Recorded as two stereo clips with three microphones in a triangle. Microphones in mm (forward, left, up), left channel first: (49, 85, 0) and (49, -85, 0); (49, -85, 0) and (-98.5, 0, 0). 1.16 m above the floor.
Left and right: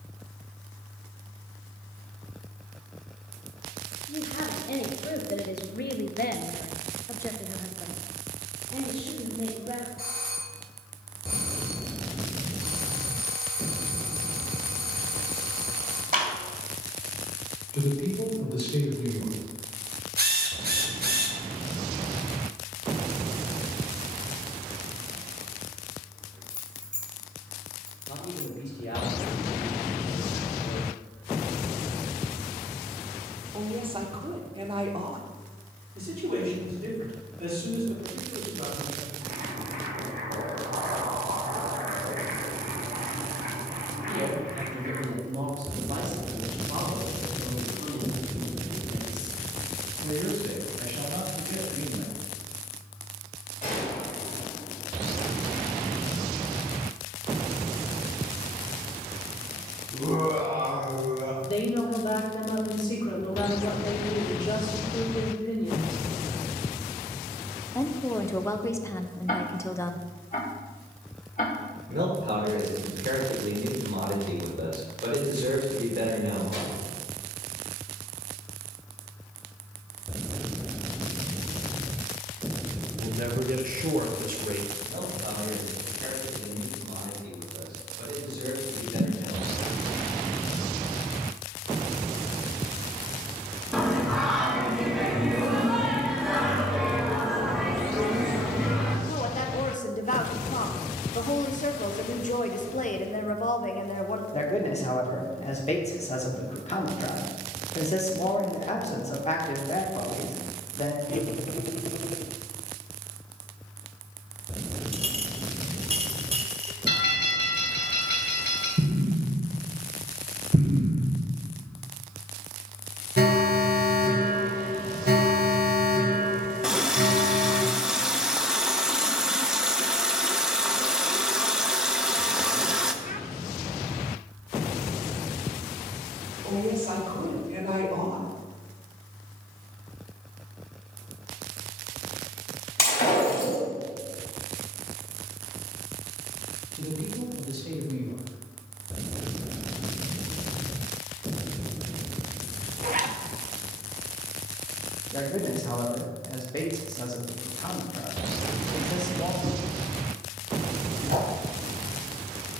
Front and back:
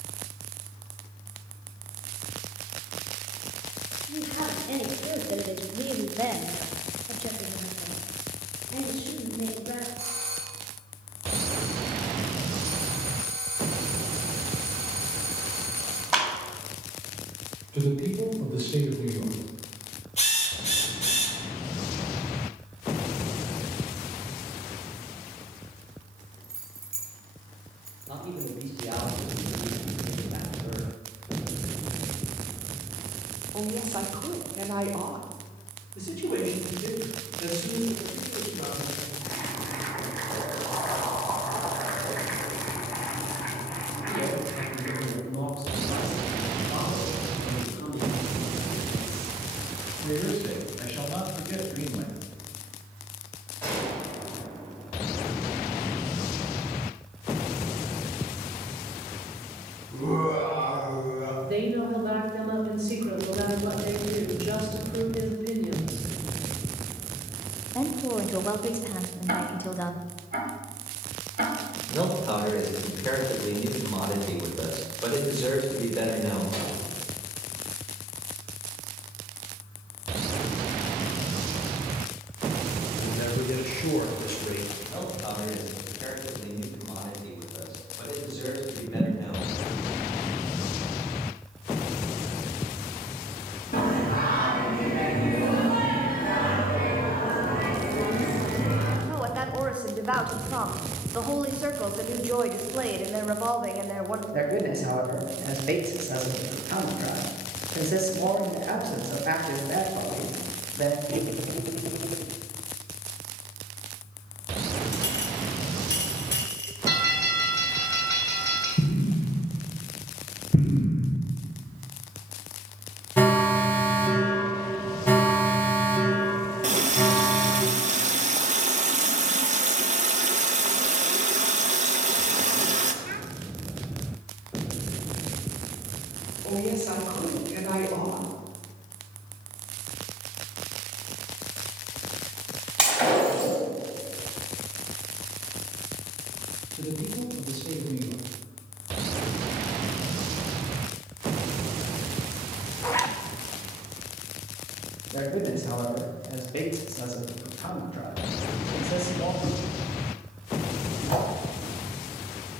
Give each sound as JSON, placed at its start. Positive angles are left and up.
{"t": 4.1, "sound": "a woman speaking", "azimuth_deg": 115, "distance_m": 1.8}
{"t": 10.0, "sound": "a doorbell", "azimuth_deg": 105, "distance_m": 1.7}
{"t": 16.1, "sound": "a clap", "azimuth_deg": -120, "distance_m": 1.9}
{"t": 17.7, "sound": "a man speaking", "azimuth_deg": 70, "distance_m": 3.0}
{"t": 20.2, "sound": "a drill", "azimuth_deg": -75, "distance_m": 1.2}
{"t": 26.4, "sound": "keys jangling", "azimuth_deg": 175, "distance_m": 1.1}
{"t": 28.1, "sound": "a man speaking", "azimuth_deg": 100, "distance_m": 3.0}
{"t": 33.5, "sound": "a woman speaking", "azimuth_deg": -145, "distance_m": 1.1}
{"t": 36.0, "sound": "a man speaking", "azimuth_deg": -55, "distance_m": 3.5}
{"t": 39.2, "sound": "boiling", "azimuth_deg": -110, "distance_m": 3.0}
{"t": 44.1, "sound": "a woman speaking", "azimuth_deg": -45, "distance_m": 2.5}
{"t": 50.0, "sound": "a man speaking", "azimuth_deg": -110, "distance_m": 2.5}
{"t": 53.6, "sound": "a gunshot", "azimuth_deg": 50, "distance_m": 3.0}
{"t": 59.9, "sound": "laughter", "azimuth_deg": -100, "distance_m": 4.0}
{"t": 61.4, "sound": "a woman speaking", "azimuth_deg": 130, "distance_m": 1.5}
{"t": 67.8, "sound": "a woman speaking", "azimuth_deg": 35, "distance_m": 0.7}
{"t": 69.3, "sound": "ticking", "azimuth_deg": 130, "distance_m": 1.5}
{"t": 71.9, "sound": "a man speaking", "azimuth_deg": -95, "distance_m": 3.5}
{"t": 76.5, "sound": "a microwave", "azimuth_deg": -90, "distance_m": 4.0}
{"t": 83.0, "sound": "a man speaking", "azimuth_deg": -55, "distance_m": 1.0}
{"t": 84.8, "sound": "a man speaking", "azimuth_deg": -100, "distance_m": 3.0}
{"t": 88.9, "sound": "a thud", "azimuth_deg": -120, "distance_m": 2.5}
{"t": 93.7, "sound": "singing", "azimuth_deg": -5, "distance_m": 1.9}
{"t": 99.1, "sound": "a woman speaking", "azimuth_deg": 70, "distance_m": 0.8}
{"t": 104.3, "sound": "a man speaking", "azimuth_deg": 135, "distance_m": 1.3}
{"t": 111.1, "sound": "cutlery clinking", "azimuth_deg": 120, "distance_m": 0.6}
{"t": 114.9, "sound": "a clink", "azimuth_deg": -35, "distance_m": 0.7}
{"t": 116.9, "sound": "a bell", "azimuth_deg": 80, "distance_m": 3.0}
{"t": 118.8, "sound": "an explosion", "azimuth_deg": -55, "distance_m": 0.8}
{"t": 123.2, "sound": "an alarm", "azimuth_deg": -110, "distance_m": 0.8}
{"t": 126.6, "sound": "a running tap", "azimuth_deg": -175, "distance_m": 0.5}
{"t": 133.0, "sound": "a child speaking", "azimuth_deg": 125, "distance_m": 0.6}
{"t": 136.4, "sound": "a woman speaking", "azimuth_deg": -50, "distance_m": 3.0}
{"t": 142.8, "sound": "breaking glass", "azimuth_deg": 65, "distance_m": 3.5}
{"t": 146.8, "sound": "a man speaking", "azimuth_deg": -75, "distance_m": 2.5}
{"t": 152.8, "sound": "a zipper", "azimuth_deg": -100, "distance_m": 0.6}
{"t": 155.1, "sound": "a man speaking", "azimuth_deg": 25, "distance_m": 1.2}
{"t": 159.4, "sound": "a thud", "azimuth_deg": -80, "distance_m": 3.5}